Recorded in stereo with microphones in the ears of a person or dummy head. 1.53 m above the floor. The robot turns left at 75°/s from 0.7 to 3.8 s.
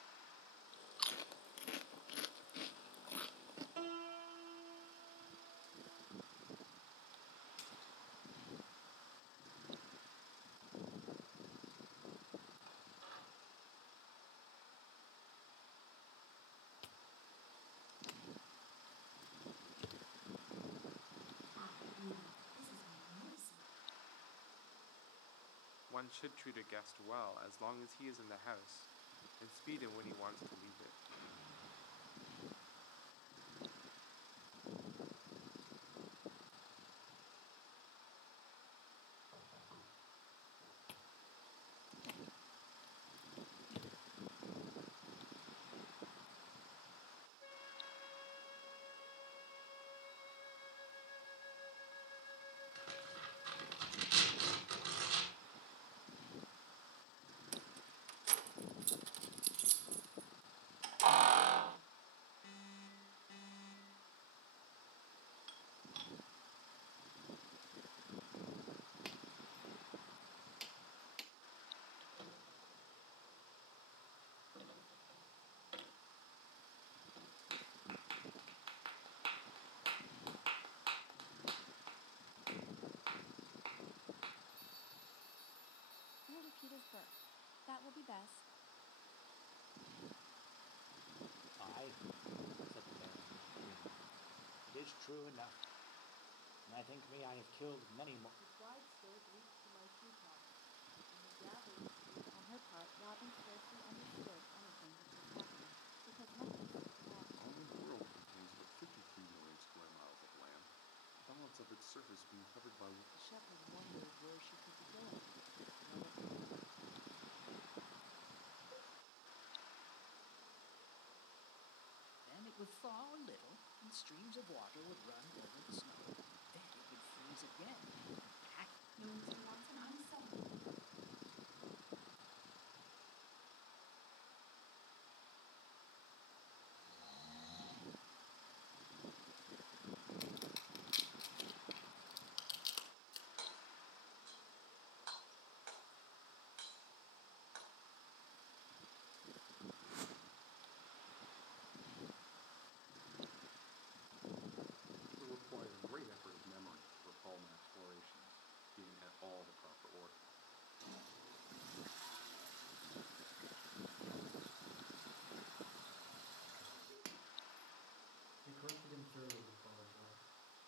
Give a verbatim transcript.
One should treat a guest well as long as he is in the house, and speed him when he wants to leave it. Peter's birth. That will be best. Aye, said the Baron. It is true enough. And I think me I have killed many more. His wide sword reached to my teapot, and the gathering on her part, Robin scarcely understood anything which was happening, because nothing seemed to happen. Our world contains but fifty-three million square miles of land, the balance of its surface being covered by... The shepherd wondered where she could be going. Then it would thaw a little, and streams of water would run over the snow. Then it would freeze again. Back moves towards an unsettled. Great effort of memory to recall my explorations, being at all the proper order. They corrected him thoroughly before I left.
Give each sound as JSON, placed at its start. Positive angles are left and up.
{"t": 1.0, "sound": "chewing", "side_deg": 5, "distance_m": 0.6}
{"t": 3.8, "sound": "a piano", "side_deg": -45, "distance_m": 0.7}
{"t": 7.6, "sound": "a splash", "side_deg": 35, "distance_m": 6.0}
{"t": 12.7, "sound": "dishes clattering", "side_deg": -80, "distance_m": 3.5}
{"t": 16.8, "sound": "chewing", "side_deg": 65, "distance_m": 0.8}
{"t": 21.6, "sound": "a woman speaking", "side_deg": -60, "distance_m": 4.5}
{"t": 25.9, "sound": "a man speaking", "side_deg": 70, "distance_m": 0.6}
{"t": 31.1, "sound": "an explosion", "side_deg": 70, "distance_m": 6.5}
{"t": 39.3, "sound": "knocking", "side_deg": -20, "distance_m": 6.5}
{"t": 40.9, "sound": "chewing", "side_deg": 40, "distance_m": 0.8}
{"t": 47.4, "sound": "a flute", "side_deg": 20, "distance_m": 4.0}
{"t": 52.8, "sound": "tearing paper", "side_deg": -80, "distance_m": 3.0}
{"t": 57.5, "sound": "keys jangling", "side_deg": -45, "distance_m": 0.5}
{"t": 62.4, "sound": "an alarm", "side_deg": 80, "distance_m": 2.0}
{"t": 65.5, "sound": "dishes clattering", "side_deg": -45, "distance_m": 2.0}
{"t": 69.0, "sound": "chopping", "side_deg": -5, "distance_m": 1.3}
{"t": 72.0, "sound": "a drawer", "side_deg": -20, "distance_m": 2.0}
{"t": 77.5, "sound": "a clap", "side_deg": -25, "distance_m": 1.0}
{"t": 84.5, "sound": "a bell", "side_deg": -15, "distance_m": 4.5}
{"t": 86.3, "sound": "a woman speaking", "side_deg": 25, "distance_m": 0.5}
{"t": 91.6, "sound": "a man speaking", "side_deg": 20, "distance_m": 1.1}
{"t": 98.4, "sound": "a woman speaking", "side_deg": -15, "distance_m": 1.2}
{"t": 102.3, "sound": "a woman speaking", "side_deg": 15, "distance_m": 0.5}
{"t": 107.4, "sound": "a man speaking", "side_deg": 70, "distance_m": 0.8}
{"t": 113.1, "sound": "a woman speaking", "side_deg": 60, "distance_m": 0.6}
{"t": 118.7, "sound": "a cowbell", "side_deg": -30, "distance_m": 6.5}
{"t": 122.3, "sound": "a man speaking", "side_deg": 50, "distance_m": 0.8}
{"t": 129.0, "sound": "a woman speaking", "side_deg": -55, "distance_m": 6.0}
{"t": 136.7, "sound": "snoring", "side_deg": 30, "distance_m": 6.0}
{"t": 140.2, "sound": "a crack", "side_deg": 20, "distance_m": 1.6}
{"t": 143.4, "sound": "hammering", "side_deg": -60, "distance_m": 4.0}
{"t": 149.8, "sound": "a whoosh", "side_deg": -60, "distance_m": 0.6}
{"t": 155.1, "sound": "a man speaking", "side_deg": -10, "distance_m": 1.1}
{"t": 160.8, "sound": "a toilet flushing", "side_deg": -80, "distance_m": 7.0}
{"t": 167.1, "sound": "chopping", "side_deg": -65, "distance_m": 1.2}
{"t": 168.4, "sound": "a man speaking", "side_deg": -40, "distance_m": 4.5}